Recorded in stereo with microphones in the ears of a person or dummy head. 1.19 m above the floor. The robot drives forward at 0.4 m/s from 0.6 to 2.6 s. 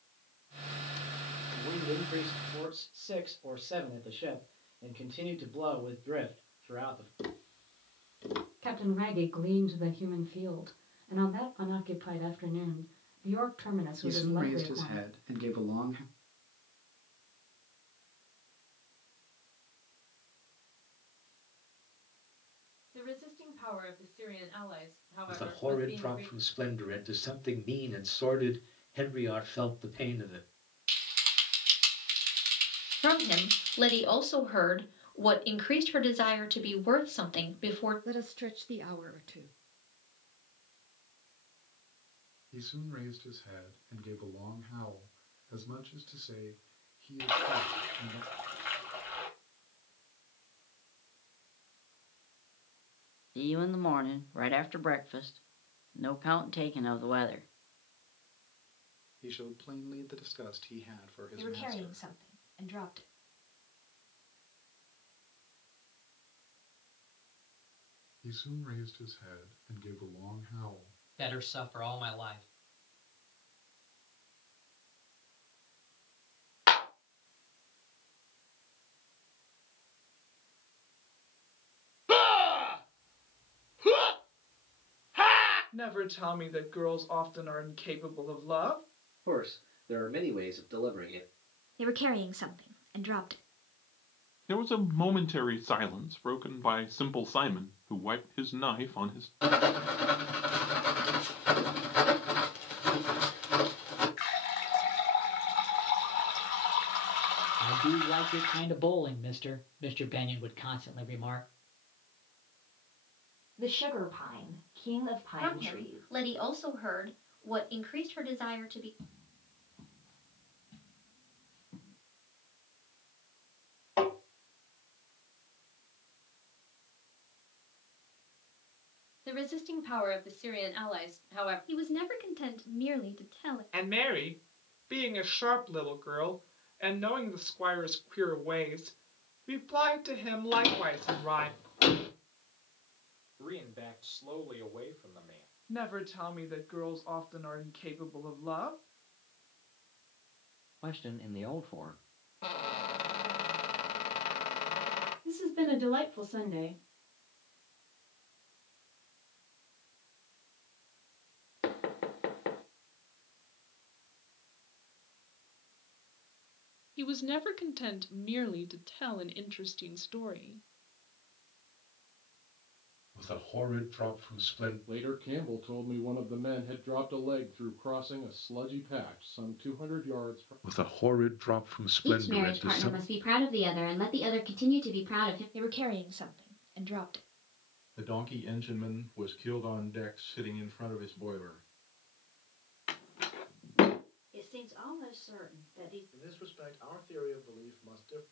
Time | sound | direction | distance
1.6 | a man speaking | 45° right (ahead or behind) | 1.5 m
7.2 | tapping | 20° left (ahead or behind) | 3 m
8.6 | a woman speaking | 60° right (ahead or behind) | 1.9 m
14.0 | a man speaking | 75° right (ahead or behind) | 1.1 m
22.9 | a woman speaking | 55° right (ahead or behind) | 2 m
25.3 | a man speaking | 20° left (ahead or behind) | 2 m
30.9 | typing on a keyboard | 55° right (ahead or behind) | 1.0 m
33.0 | a woman speaking | 60° left (ahead or behind) | 2 m
38.0 | a woman speaking | 55° right (ahead or behind) | 0.5 m
42.5 | a man speaking | 80° right | 2 m
47.2 | a splash | centre (ahead or behind) | 2 m
53.4 | a man speaking | 65° left (ahead or behind) | 0.6 m
59.2 | a man speaking | 10° left (ahead or behind) | 1.4 m
61.4 | a woman speaking | 25° left (ahead or behind) | 3 m
68.2 | a man speaking | 70° left (ahead or behind) | 3 m
71.2 | a man speaking | 25° left (ahead or behind) | 3 m
76.7 | a clap | 50° left (ahead or behind) | 1.2 m
82.1 | a scream | 5° left (ahead or behind) | 1.0 m
85.7 | a woman speaking | 10° left (ahead or behind) | 1.5 m
89.3 | a man speaking | 55° right (ahead or behind) | 1.3 m
91.8 | a woman speaking | 75° right (ahead or behind) | 0.7 m
94.5 | a man speaking | 10° left (ahead or behind) | 0.7 m
99.4 | writing | 15° left (ahead or behind) | 2.5 m
104.2 | a running tap | 55° left (ahead or behind) | 1.2 m
107.6 | a man speaking | 40° left (ahead or behind) | 0.8 m
113.6 | a woman speaking | 30° right (ahead or behind) | 1.2 m
115.4 | a woman speaking | 15° right (ahead or behind) | 2 m
119.0 | footsteps | 25° right (ahead or behind) | 1.9 m
124.0 | tapping | 35° left (ahead or behind) | 3 m
129.3 | a woman speaking | 20° left (ahead or behind) | 1.9 m
131.7 | a woman speaking | 60° left (ahead or behind) | 0.9 m
133.7 | a woman speaking | centre (ahead or behind) | 1.3 m
140.5 | a door slam | 55° left (ahead or behind) | 2.0 m
143.4 | a man speaking | 35° right (ahead or behind) | 1.9 m
145.7 | a woman speaking | 5° right (ahead or behind) | 0.9 m
150.8 | a man speaking | 5° left (ahead or behind) | 0.6 m
152.4 | a squeak | 45° left (ahead or behind) | 0.7 m
155.2 | a woman speaking | 50° right (ahead or behind) | 1.6 m
161.6 | knocking | 60° left (ahead or behind) | 0.6 m
167.0 | a woman speaking | 40° left (ahead or behind) | 0.9 m
173.2 | a man speaking | 65° left (ahead or behind) | 2.5 m
174.9 | a man speaking | 40° right (ahead or behind) | 0.7 m
180.6 | a man speaking | 75° left (ahead or behind) | 0.5 m
182.0 | a woman speaking | 20° right (ahead or behind) | 1.2 m
185.5 | a woman speaking | 25° right (ahead or behind) | 1.0 m
188.0 | a man speaking | 20° left (ahead or behind) | 3 m
192.9 | a door slam | 35° left (ahead or behind) | 0.5 m
194.3 | a woman speaking | 50° right (ahead or behind) | 2.5 m
196.1 | a man speaking | 30° left (ahead or behind) | 3 m